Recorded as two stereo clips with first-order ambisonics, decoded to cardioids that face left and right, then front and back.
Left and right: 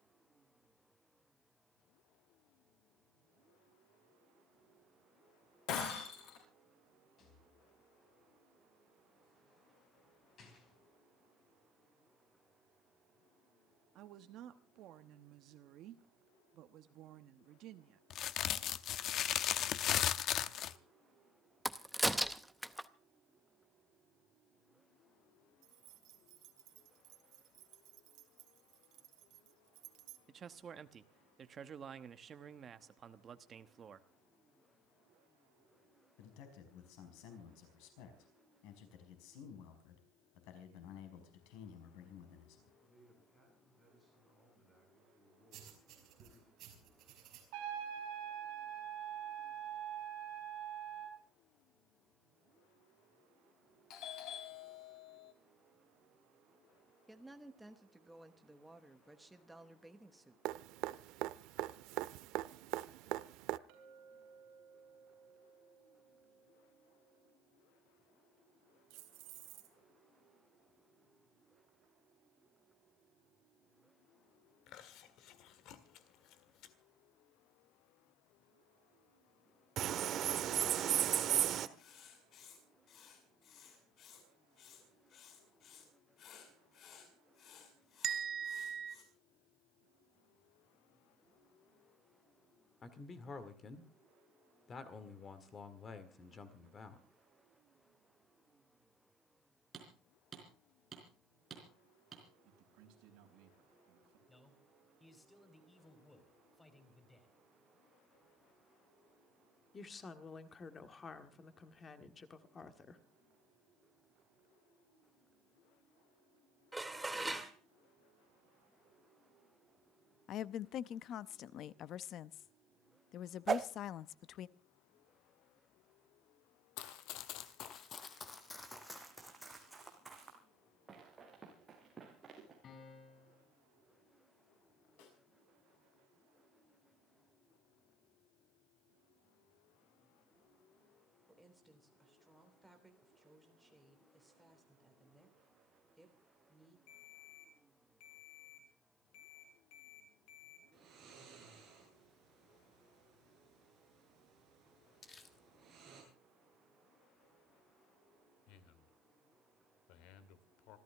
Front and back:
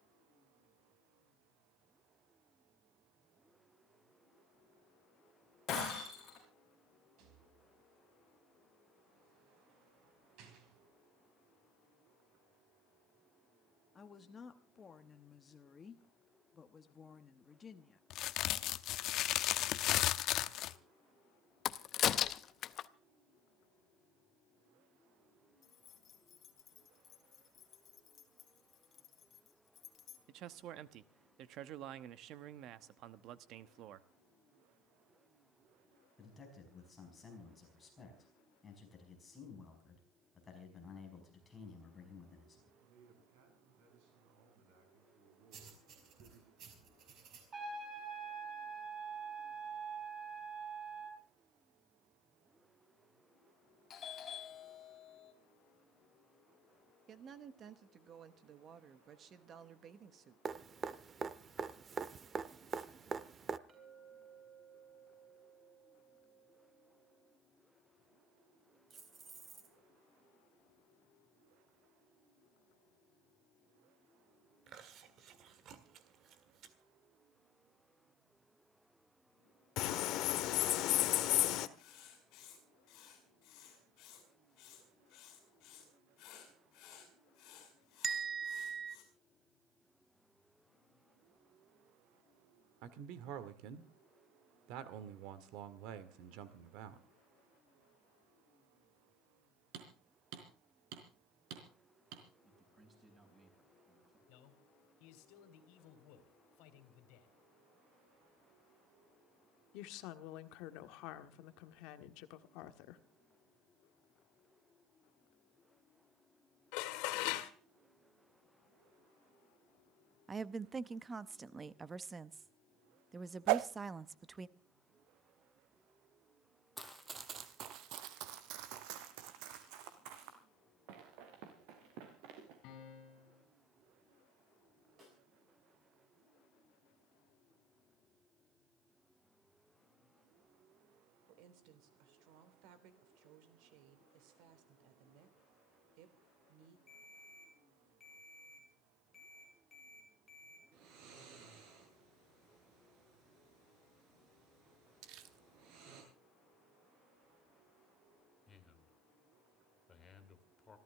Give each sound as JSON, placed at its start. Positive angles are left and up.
{"t": 5.7, "sound": "breaking glass", "azimuth_deg": 60, "distance_m": 6.0}
{"t": 7.2, "sound": "a rattle", "azimuth_deg": 150, "distance_m": 4.0}
{"t": 13.9, "sound": "a woman speaking", "azimuth_deg": -65, "distance_m": 1.0}
{"t": 18.1, "sound": "a crack", "azimuth_deg": 40, "distance_m": 0.7}
{"t": 21.6, "sound": "a crack", "azimuth_deg": 0, "distance_m": 0.6}
{"t": 25.6, "sound": "keys jangling", "azimuth_deg": -55, "distance_m": 1.8}
{"t": 30.3, "sound": "a man speaking", "azimuth_deg": -150, "distance_m": 1.0}
{"t": 36.2, "sound": "a man speaking", "azimuth_deg": 70, "distance_m": 5.0}
{"t": 42.8, "sound": "a man speaking", "azimuth_deg": 175, "distance_m": 8.5}
{"t": 45.5, "sound": "writing", "azimuth_deg": -135, "distance_m": 5.5}
{"t": 47.5, "sound": "a trumpet", "azimuth_deg": -110, "distance_m": 7.0}
{"t": 53.9, "sound": "a doorbell", "azimuth_deg": 55, "distance_m": 2.0}
{"t": 57.1, "sound": "a woman speaking", "azimuth_deg": -170, "distance_m": 1.1}
{"t": 60.5, "sound": "dripping", "azimuth_deg": -110, "distance_m": 0.6}
{"t": 63.7, "sound": "a clink", "azimuth_deg": -115, "distance_m": 7.0}
{"t": 68.9, "sound": "keys jangling", "azimuth_deg": -115, "distance_m": 3.0}
{"t": 74.7, "sound": "chewing", "azimuth_deg": 130, "distance_m": 1.6}
{"t": 79.8, "sound": "a bird", "azimuth_deg": -35, "distance_m": 1.1}
{"t": 81.8, "sound": "writing", "azimuth_deg": 40, "distance_m": 6.5}
{"t": 88.0, "sound": "a bell", "azimuth_deg": -115, "distance_m": 0.6}
{"t": 92.8, "sound": "a man speaking", "azimuth_deg": 155, "distance_m": 1.9}
{"t": 99.7, "sound": "hammering", "azimuth_deg": -160, "distance_m": 4.0}
{"t": 102.5, "sound": "a man speaking", "azimuth_deg": -105, "distance_m": 5.0}
{"t": 104.3, "sound": "a man speaking", "azimuth_deg": 10, "distance_m": 3.5}
{"t": 109.7, "sound": "a woman speaking", "azimuth_deg": 20, "distance_m": 1.4}
{"t": 116.7, "sound": "dishes clattering", "azimuth_deg": -5, "distance_m": 1.4}
{"t": 120.3, "sound": "a woman speaking", "azimuth_deg": 110, "distance_m": 0.6}
{"t": 123.5, "sound": "a whoosh", "azimuth_deg": -160, "distance_m": 0.5}
{"t": 126.8, "sound": "running footsteps", "azimuth_deg": 90, "distance_m": 1.6}
{"t": 132.6, "sound": "a piano", "azimuth_deg": 30, "distance_m": 6.0}
{"t": 135.0, "sound": "a snare drum", "azimuth_deg": 110, "distance_m": 6.5}
{"t": 141.3, "sound": "a woman speaking", "azimuth_deg": -175, "distance_m": 3.0}
{"t": 146.9, "sound": "a ringtone", "azimuth_deg": 75, "distance_m": 4.5}
{"t": 150.7, "sound": "snoring", "azimuth_deg": -155, "distance_m": 9.0}
{"t": 155.0, "sound": "crumpling", "azimuth_deg": 160, "distance_m": 1.4}
{"t": 158.5, "sound": "a man speaking", "azimuth_deg": 70, "distance_m": 2.5}